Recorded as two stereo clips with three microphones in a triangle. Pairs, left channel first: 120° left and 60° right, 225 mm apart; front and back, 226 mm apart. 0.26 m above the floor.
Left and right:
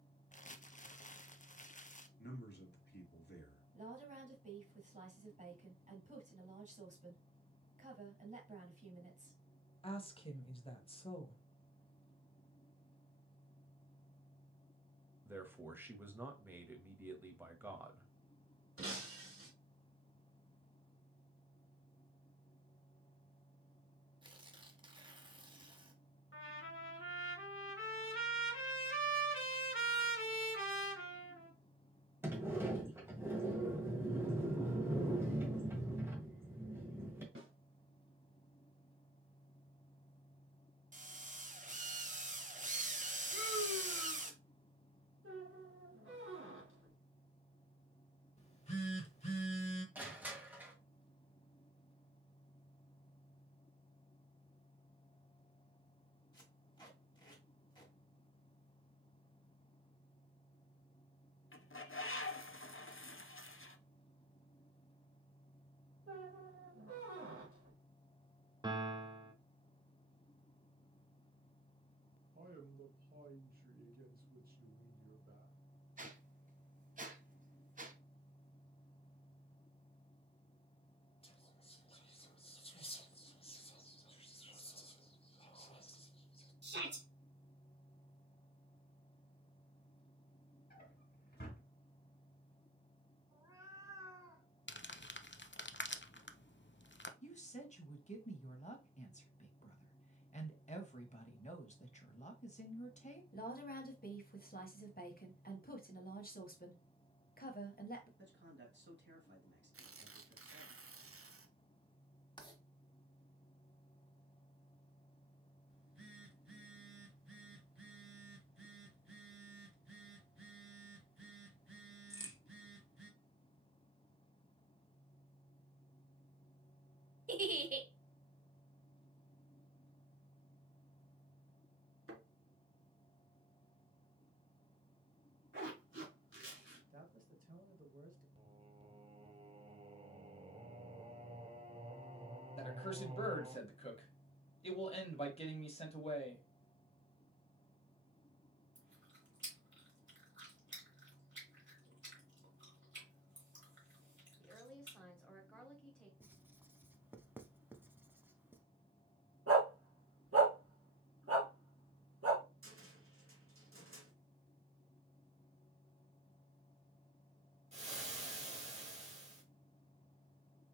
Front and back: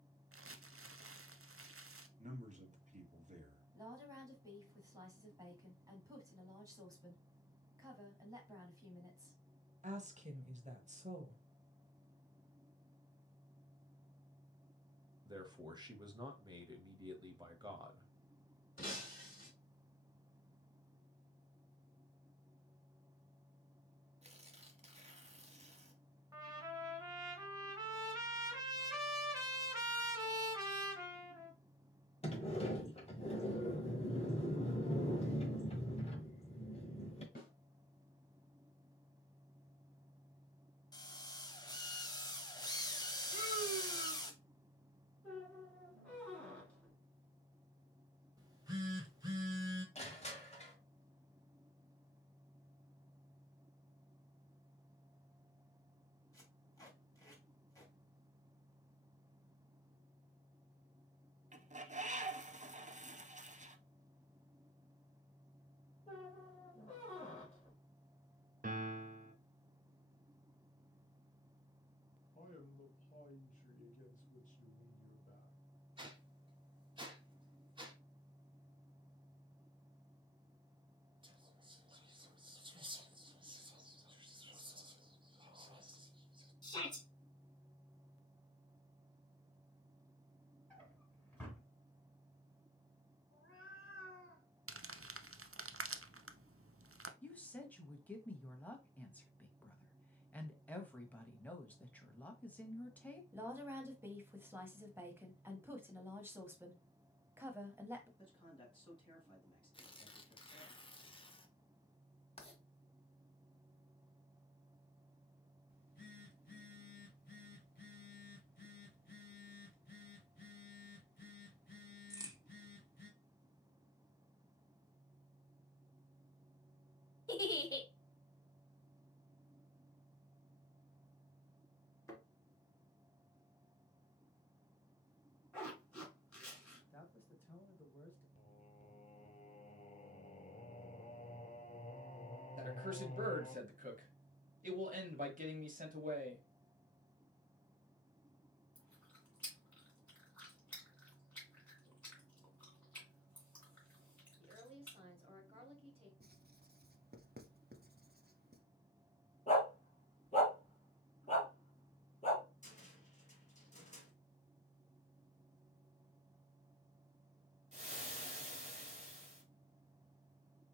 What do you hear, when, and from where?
0.3 s crumpling: straight behind, 0.5 m
2.2 s a man speaking: 135° left, 1.3 m
3.7 s a woman speaking: 110° right, 1.8 m
9.8 s a woman speaking: 160° left, 1.0 m
15.2 s a man speaking: 130° right, 1.0 m
18.8 s breaking glass: 50° right, 2.5 m
24.2 s tearing paper: 125° right, 0.9 m
26.3 s a trumpet: 105° left, 1.5 m
32.2 s a sliding door: 5° left, 1.3 m
37.4 s a snare drum: 45° right, 3 m
40.9 s a drill: 55° right, 0.8 m
43.3 s a scream: 50° right, 1.8 m
45.2 s a squeak: 85° right, 1.7 m
48.4 s a phone buzzing: 125° left, 1.1 m
50.0 s crushing: 15° left, 1.3 m
56.3 s tape being pulled: 65° left, 1.8 m
61.5 s a bird: 125° left, 0.5 m
66.1 s a squeak: 60° right, 2.5 m
68.6 s a piano: 135° right, 0.6 m
72.3 s a man speaking: 40° right, 1.5 m
76.0 s a whoosh: 115° right, 0.8 m
81.2 s whispering: 140° left, 1.0 m
86.6 s a shout: 65° right, 2.5 m
90.7 s a drawer: 80° left, 1.7 m
93.3 s a cat meowing: 10° left, 1.3 m
94.7 s crumpling: 160° left, 0.5 m
97.2 s a woman speaking: 80° left, 1.2 m
103.3 s a woman speaking: 105° left, 1.2 m
108.2 s a man speaking: 60° right, 2.5 m
109.7 s tearing paper: 65° right, 0.6 m
112.4 s writing: 55° left, 1.4 m
115.7 s a phone buzzing: 45° right, 3 m
122.1 s a crack: 105° left, 1.1 m
127.3 s a giggle: 65° right, 0.8 m
132.1 s a thud: 75° right, 1.8 m
135.5 s a zipper: 85° right, 3 m
136.9 s a man speaking: 75° right, 1.2 m
138.3 s singing: 20° right, 0.6 m
142.6 s a man speaking: 165° left, 1.4 m
148.8 s chewing: 85° right, 2.5 m
154.4 s a woman speaking: 155° right, 1.6 m
156.2 s writing: 140° right, 0.6 m
159.5 s a dog barking: 60° right, 1.5 m
162.6 s a cupboard door: 55° right, 1.7 m
167.7 s frying: 120° right, 1.3 m